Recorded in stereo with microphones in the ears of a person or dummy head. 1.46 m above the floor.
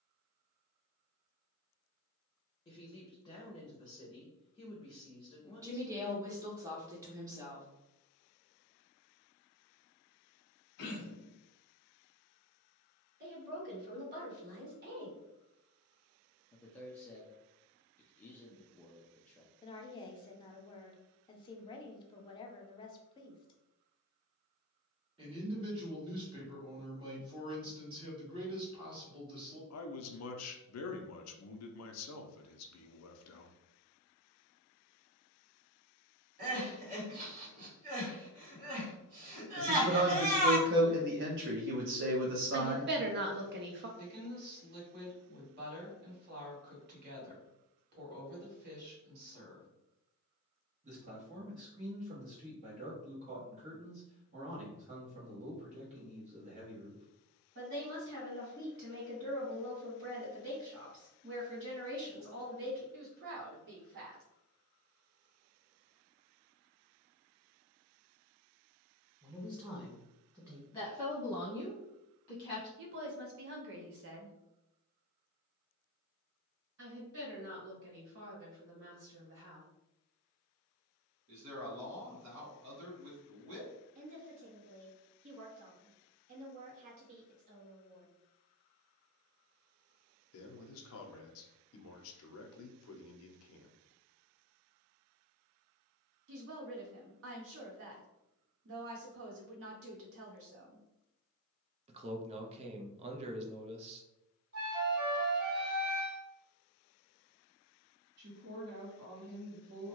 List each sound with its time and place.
2.6 s a woman speaking: 20° left (ahead or behind), 0.6 m
5.6 s a woman speaking: 15° right (ahead or behind), 1.1 m
10.8 s throat clearing: 55° left (ahead or behind), 0.8 m
13.2 s a woman speaking: 50° right (ahead or behind), 1.5 m
16.5 s a man speaking: 10° left (ahead or behind), 0.5 m
19.6 s a woman speaking: 25° left (ahead or behind), 0.6 m
25.2 s a man speaking: 25° right (ahead or behind), 1.3 m
29.7 s a man speaking: 75° left (ahead or behind), 0.5 m
36.4 s crying: 45° right (ahead or behind), 1.7 m
39.6 s a man speaking: 60° right (ahead or behind), 0.6 m
42.5 s a woman speaking: 50° right (ahead or behind), 0.5 m
44.0 s a woman speaking: 50° right (ahead or behind), 1.7 m
50.8 s a man speaking: 35° right (ahead or behind), 1.2 m
57.5 s a woman speaking: 65° right (ahead or behind), 1.8 m
62.9 s a woman speaking: 60° right (ahead or behind), 0.8 m
69.2 s a man speaking: 15° right (ahead or behind), 1.1 m
70.7 s a woman speaking: 15° left (ahead or behind), 1.0 m
72.8 s a woman speaking: 60° right (ahead or behind), 0.8 m
76.8 s a woman speaking: 65° right (ahead or behind), 1.8 m
81.3 s a man speaking: 70° right (ahead or behind), 1.6 m
84.0 s a woman speaking: 40° right (ahead or behind), 1.2 m
90.3 s a man speaking: 75° left (ahead or behind), 0.7 m
96.3 s a woman speaking: 65° right (ahead or behind), 0.8 m
101.9 s a man speaking: 30° right (ahead or behind), 0.6 m
104.5 s a flute: 45° right (ahead or behind), 1.3 m
108.2 s a woman speaking: 50° right (ahead or behind), 1.3 m